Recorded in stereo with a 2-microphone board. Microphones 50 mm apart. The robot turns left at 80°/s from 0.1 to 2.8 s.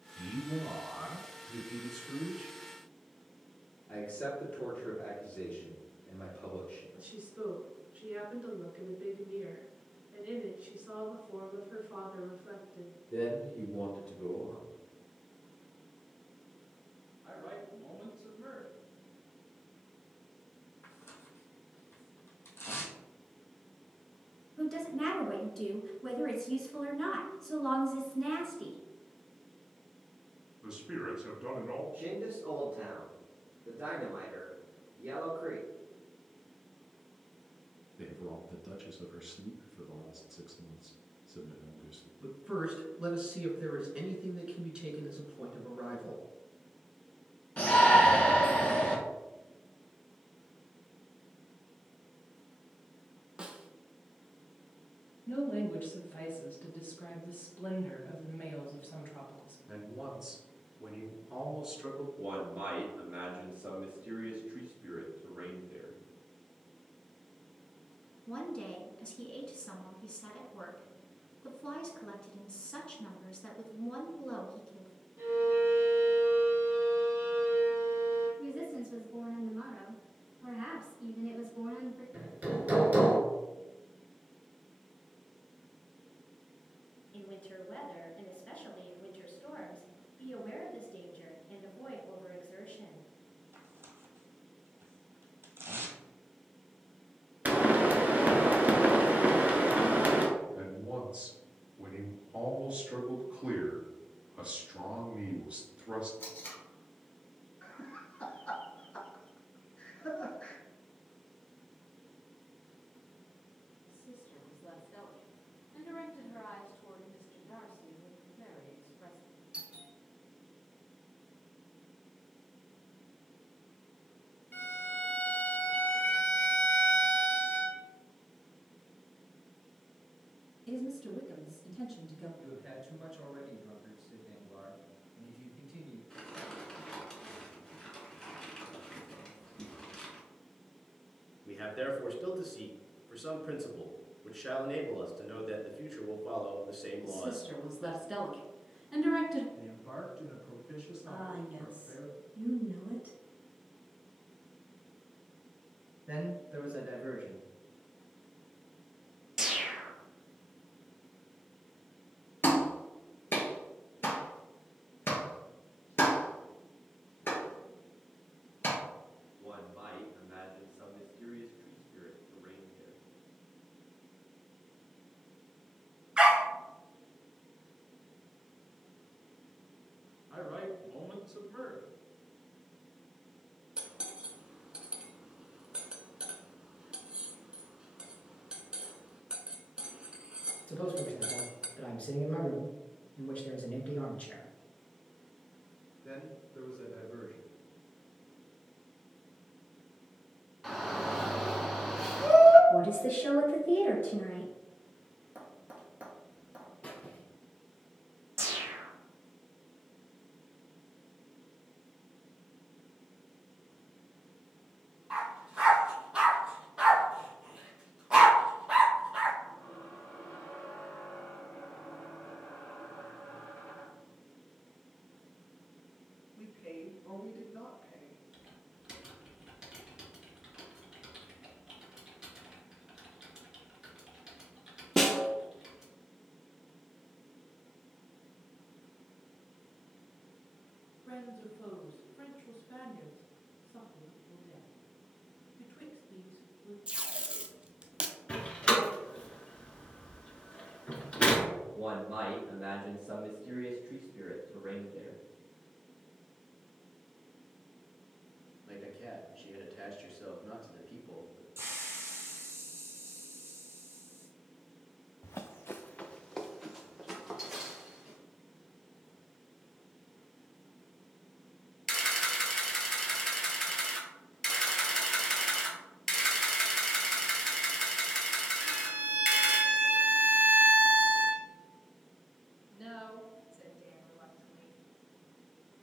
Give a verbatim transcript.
You are, repeated Scrooge. I accept the torture of accusation and my public shame. As she spoke, she happened to look in a big mirror, and in it she saw the form of her father reflected. Then he wanted to go on. I write moments of mirth. It doesn't matter what you do, whether it's useful or not, so long as it's nasty. The spirits have done it all. Jindus Old Town, the Dynamiter, Yellow Creek. They've robbed the Duchess of her sleep for the last six months, said Madame Goose. But first, let us see if there is anything that can be taken as a point of arrival. No language suffices to describe the splendor of the males of some tropicals. And once, when you almost struggled, one might imagine some mysterious tree spirit to reign there. One day, as he ate some while he sat at work, the flies collected in such numbers that with one blow he could... Resistance was born in the motto. Perhaps even it was born in... In winter weather, and especially in winter storms, be aware of this danger and avoid overexertion. And once, when he almost struggled clear, a strong knee was thrust. Sister was less delicate and directed her eyes toward Mister Darcy with very expressive. It is Mister Wickham's intention to go. You have had too much already, drunkard, said Danglars, and if you continue... We have therefore still to seek for some principle which shall enable us to know that the future will follow the same laws. Sister was less delicate and directed... They embarked in a propitious hour. Ah, yes. You know it. Then there was a diversion. I write moments of mirth. Suppose, for example, that I am sitting in my room in which there is an empty armchair. Then there was a diversion. What is the show at the theater tonight? Or we did not pay. Friends or foes, French or Spaniards, supple or death. Betwixt these was... One might imagine some mysterious tree spirit to reign there. Like a cat, she had attached herself not to the people, but...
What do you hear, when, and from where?
0.1 s a man speaking: 10° left (ahead or behind), 1.9 m; by 2.5 s 15° right (ahead or behind), 1.9 m
3.9 s a man speaking: 30° left (ahead or behind), 2 m
6.9 s a woman speaking: 30° right (ahead or behind), 1.3 m
13.1 s a man speaking: 20° left (ahead or behind), 1.4 m
17.2 s a man speaking: 15° right (ahead or behind), 1.3 m
20.8 s tearing paper: 70° left (ahead or behind), 1.2 m
24.6 s a woman speaking: 5° left (ahead or behind), 1.5 m
30.6 s a man speaking: 15° right (ahead or behind), 1.1 m
31.9 s a man speaking: 40° right (ahead or behind), 1.7 m
38.0 s a man speaking: 5° right (ahead or behind), 1.4 m
42.2 s a man speaking: 20° right (ahead or behind), 1.4 m
47.6 s a shout: 30° left (ahead or behind), 1.2 m
53.4 s a snare drum: 20° right (ahead or behind), 0.6 m
55.3 s a woman speaking: 45° left (ahead or behind), 1.7 m
59.7 s a man speaking: 10° right (ahead or behind), 1.0 m
62.2 s a man speaking: 30° right (ahead or behind), 1.9 m
68.3 s a woman speaking: 20° left (ahead or behind), 1.1 m
75.2 s a violin: 70° right (ahead or behind), 1.8 m
78.4 s a woman speaking: 20° right (ahead or behind), 1.7 m
82.1 s hammering: 40° right (ahead or behind), 1.7 m
87.1 s a woman speaking: 30° left (ahead or behind), 1.3 m
93.5 s tearing paper: 65° right (ahead or behind), 0.9 m
97.5 s a pop: 40° right (ahead or behind), 1.0 m
100.5 s a man speaking: 25° right (ahead or behind), 1.7 m
106.2 s tape being pulled: 50° left (ahead or behind), 1.6 m
107.6 s laughter: 25° left (ahead or behind), 1.1 m
113.8 s a woman speaking: 40° left (ahead or behind), 1.5 m
119.5 s a doorbell: 20° right (ahead or behind), 1.5 m
124.5 s a violin: 45° left (ahead or behind), 0.8 m
130.7 s a woman speaking: centre (ahead or behind), 1.7 m
132.4 s a man speaking: 10° right (ahead or behind), 1.3 m
136.1 s crumpling: 10° left (ahead or behind), 1.6 m
141.4 s a man speaking: centre (ahead or behind), 1.2 m
147.0 s a woman speaking: 5° right (ahead or behind), 1.4 m
149.6 s a man speaking: 10° right (ahead or behind), 1.6 m
151.1 s a woman speaking: 40° right (ahead or behind), 1.8 m
156.1 s a man speaking: 35° right (ahead or behind), 1.3 m
159.4 s a whoosh: 10° right (ahead or behind), 0.9 m
162.4 s a clap: 55° left (ahead or behind), 1.6 m
169.4 s a man speaking: 20° right (ahead or behind), 1.5 m
176.2 s a dog barking: 20° right (ahead or behind), 0.7 m
180.3 s a man speaking: 10° right (ahead or behind), 1.1 m
183.8 s cutlery clinking: 20° right (ahead or behind), 0.7 m
190.7 s a man speaking: 30° left (ahead or behind), 1.5 m
196.0 s a man speaking: 25° left (ahead or behind), 1.7 m
200.6 s a shout: 5° left (ahead or behind), 1.5 m
202.7 s a woman speaking: 55° left (ahead or behind), 1.9 m
205.3 s tapping: 35° right (ahead or behind), 1.2 m
206.8 s a squeak: 35° left (ahead or behind), 1.4 m
208.4 s a whoosh: 85° right, 1.2 m
215.1 s a dog barking: 20° right (ahead or behind), 1.6 m
219.4 s a squeak: 65° left (ahead or behind), 1.4 m
226.4 s a woman speaking: 30° left (ahead or behind), 1.6 m
228.3 s typing on a keyboard: 15° right (ahead or behind), 1.7 m
235.0 s a snare drum: 5° left (ahead or behind), 0.7 m
241.1 s a woman speaking: 40° left (ahead or behind), 1.4 m
246.9 s tape being pulled: 25° right (ahead or behind), 0.6 m
248.3 s a door slam: 25° left (ahead or behind), 1.1 m
251.8 s a man speaking: 15° right (ahead or behind), 1.9 m
258.7 s a man speaking: centre (ahead or behind), 1.7 m
261.6 s a hiss: 70° right (ahead or behind), 1.1 m
265.2 s running footsteps: 75° left (ahead or behind), 0.7 m; by 268.2 s 15° right (ahead or behind), 3 m
271.9 s a camera shutter: 10° left (ahead or behind), 1.5 m
278.6 s a violin: 40° right (ahead or behind), 0.6 m
282.7 s a woman speaking: 10° right (ahead or behind), 1.1 m